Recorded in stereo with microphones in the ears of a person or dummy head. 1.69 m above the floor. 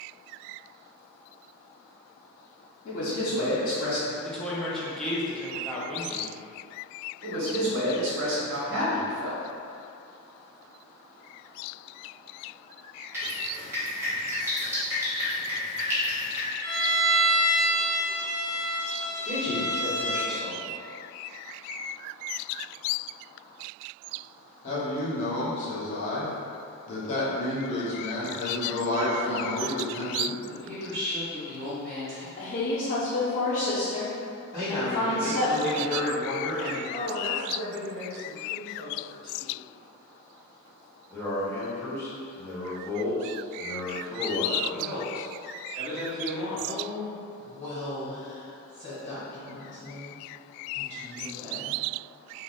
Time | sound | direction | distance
2.9 | a man speaking | 45° left (ahead or behind) | 1.6 m
4.2 | a woman speaking | centre (ahead or behind) | 0.5 m
7.2 | a man speaking | 70° right (ahead or behind) | 1.1 m
13.1 | dripping | 15° right (ahead or behind) | 1.3 m
16.6 | a violin | 25° right (ahead or behind) | 1.7 m
19.2 | a man speaking | 60° right (ahead or behind) | 1.0 m
24.6 | a man speaking | 35° left (ahead or behind) | 1.0 m
30.5 | a woman speaking | 65° right (ahead or behind) | 1.1 m
32.4 | a woman speaking | 45° left (ahead or behind) | 0.7 m
34.5 | a man speaking | 5° left (ahead or behind) | 1.1 m
36.9 | a woman speaking | centre (ahead or behind) | 1.4 m
41.1 | a man speaking | 10° left (ahead or behind) | 0.7 m
44.7 | a man speaking | 10° right (ahead or behind) | 1.0 m
46.6 | a woman speaking | 40° left (ahead or behind) | 1.0 m